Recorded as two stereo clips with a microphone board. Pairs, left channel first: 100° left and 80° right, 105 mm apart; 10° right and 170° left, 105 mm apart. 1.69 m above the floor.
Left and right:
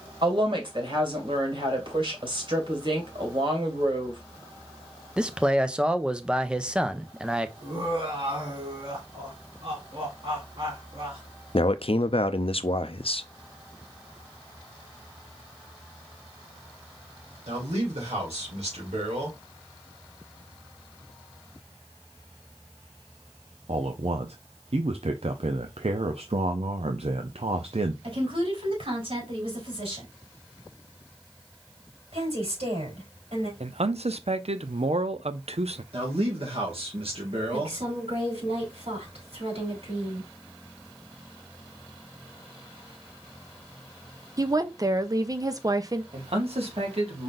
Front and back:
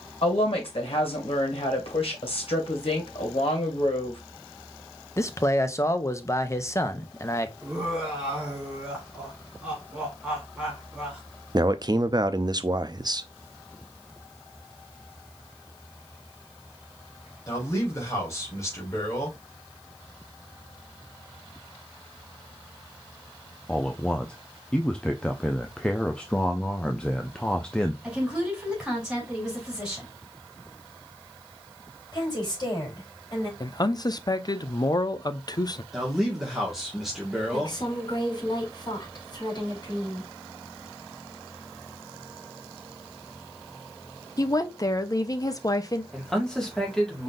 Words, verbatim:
A lummox that hasn't learned how to push a strip of ink along a groove. This play I saw was by his son, and I... Now it came about in this wise. Now leave the house, Mister Barrel. All at once, he was picked up in a pair of strong arms and tossed in. I concluded from the content that he was a physician. Pansy stared, and then... An unsuspected moral obtuseness. Now leave the house, Mister Barrel. Like some grave night thought threading a dream. He went there, leaving his wife in... An unsuspected...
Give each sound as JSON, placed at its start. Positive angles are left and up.
{"t": 0.2, "sound": "a woman speaking", "azimuth_deg": -40, "distance_m": 2.5}
{"t": 5.2, "sound": "a man speaking", "azimuth_deg": -5, "distance_m": 0.6}
{"t": 7.6, "sound": "laughter", "azimuth_deg": -115, "distance_m": 3.5}
{"t": 11.5, "sound": "a man speaking", "azimuth_deg": 125, "distance_m": 0.5}
{"t": 17.5, "sound": "a man speaking", "azimuth_deg": -75, "distance_m": 3.0}
{"t": 23.7, "sound": "a man speaking", "azimuth_deg": -95, "distance_m": 0.6}
{"t": 28.0, "sound": "a woman speaking", "azimuth_deg": -110, "distance_m": 4.0}
{"t": 32.1, "sound": "a woman speaking", "azimuth_deg": -60, "distance_m": 4.0}
{"t": 33.6, "sound": "a man speaking", "azimuth_deg": -65, "distance_m": 0.6}
{"t": 35.9, "sound": "a man speaking", "azimuth_deg": -105, "distance_m": 1.6}
{"t": 37.5, "sound": "a woman speaking", "azimuth_deg": -60, "distance_m": 4.0}
{"t": 44.4, "sound": "a woman speaking", "azimuth_deg": -40, "distance_m": 0.6}
{"t": 46.1, "sound": "a man speaking", "azimuth_deg": -95, "distance_m": 1.8}